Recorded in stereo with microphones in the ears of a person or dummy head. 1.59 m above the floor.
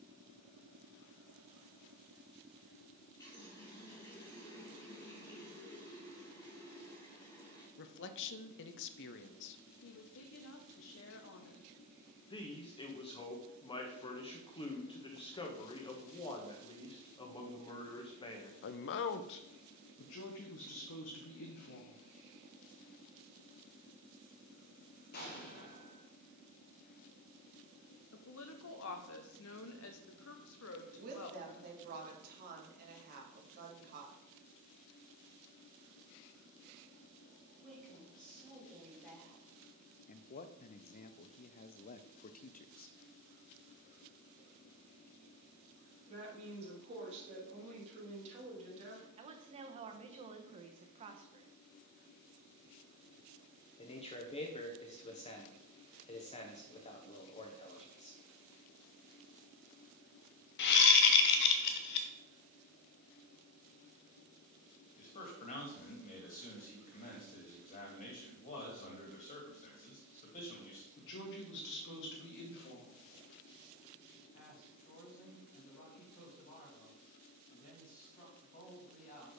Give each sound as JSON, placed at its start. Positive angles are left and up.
{"t": 3.2, "sound": "a running tap", "side_deg": 20, "distance_m": 2.5}
{"t": 7.8, "sound": "a man speaking", "side_deg": 60, "distance_m": 0.7}
{"t": 9.8, "sound": "a woman speaking", "side_deg": 75, "distance_m": 1.0}
{"t": 12.3, "sound": "a man speaking", "side_deg": 30, "distance_m": 1.3}
{"t": 18.6, "sound": "a man speaking", "side_deg": 65, "distance_m": 0.6}
{"t": 20.0, "sound": "a woman speaking", "side_deg": 75, "distance_m": 1.0}
{"t": 25.1, "sound": "an explosion", "side_deg": 50, "distance_m": 1.2}
{"t": 28.1, "sound": "a woman speaking", "side_deg": 70, "distance_m": 1.0}
{"t": 31.0, "sound": "a woman speaking", "side_deg": -50, "distance_m": 1.7}
{"t": 37.6, "sound": "a woman speaking", "side_deg": 0, "distance_m": 3.5}
{"t": 40.1, "sound": "a man speaking", "side_deg": 40, "distance_m": 0.5}
{"t": 46.1, "sound": "a woman speaking", "side_deg": -35, "distance_m": 3.0}
{"t": 49.2, "sound": "a woman speaking", "side_deg": -35, "distance_m": 1.0}
{"t": 53.8, "sound": "a man speaking", "side_deg": 30, "distance_m": 1.3}
{"t": 60.6, "sound": "a whoosh", "side_deg": 60, "distance_m": 1.0}
{"t": 65.0, "sound": "a man speaking", "side_deg": 45, "distance_m": 2.0}
{"t": 71.0, "sound": "a woman speaking", "side_deg": 70, "distance_m": 2.5}
{"t": 74.2, "sound": "a man speaking", "side_deg": 40, "distance_m": 2.0}